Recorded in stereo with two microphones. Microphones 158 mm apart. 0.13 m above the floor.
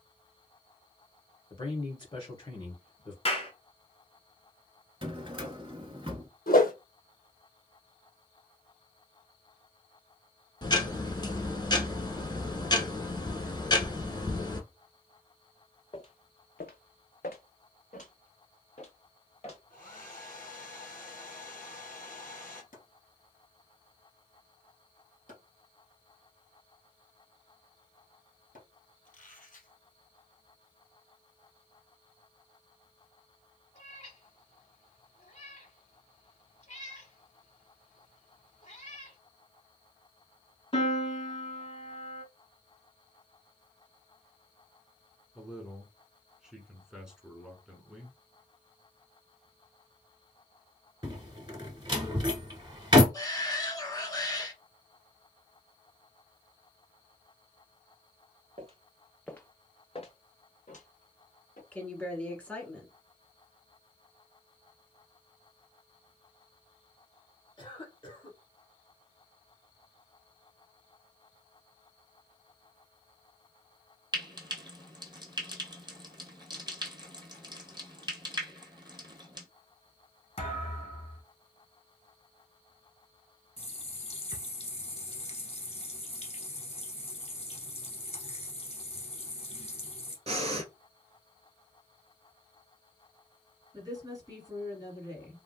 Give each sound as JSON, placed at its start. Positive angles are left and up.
{"t": 1.5, "sound": "a man speaking", "side_deg": 30, "distance_m": 2.0}
{"t": 3.2, "sound": "a clap", "side_deg": 40, "distance_m": 1.2}
{"t": 5.0, "sound": "a drawer", "side_deg": -35, "distance_m": 0.6}
{"t": 6.5, "sound": "a whoosh", "side_deg": 70, "distance_m": 1.0}
{"t": 10.6, "sound": "ticking", "side_deg": 30, "distance_m": 1.0}
{"t": 15.9, "sound": "footsteps", "side_deg": 40, "distance_m": 0.7}
{"t": 19.7, "sound": "a hair dryer", "side_deg": 65, "distance_m": 2.5}
{"t": 22.7, "sound": "chopping", "side_deg": 60, "distance_m": 3.0}
{"t": 29.1, "sound": "a squeak", "side_deg": 60, "distance_m": 1.9}
{"t": 33.8, "sound": "a cat meowing", "side_deg": 50, "distance_m": 2.5}
{"t": 40.7, "sound": "a piano", "side_deg": 35, "distance_m": 2.0}
{"t": 45.4, "sound": "a man speaking", "side_deg": -5, "distance_m": 1.1}
{"t": 51.0, "sound": "a door slam", "side_deg": -30, "distance_m": 1.1}
{"t": 53.1, "sound": "a shout", "side_deg": 25, "distance_m": 1.2}
{"t": 58.6, "sound": "footsteps", "side_deg": -50, "distance_m": 0.6}
{"t": 61.7, "sound": "a woman speaking", "side_deg": 10, "distance_m": 1.1}
{"t": 67.6, "sound": "a cough", "side_deg": 30, "distance_m": 2.0}
{"t": 74.1, "sound": "frying", "side_deg": -30, "distance_m": 1.0}
{"t": 80.4, "sound": "a thud", "side_deg": 45, "distance_m": 2.5}
{"t": 83.6, "sound": "a running tap", "side_deg": 45, "distance_m": 1.3}
{"t": 90.3, "sound": "breathing", "side_deg": -45, "distance_m": 0.6}
{"t": 93.7, "sound": "a woman speaking", "side_deg": -25, "distance_m": 1.7}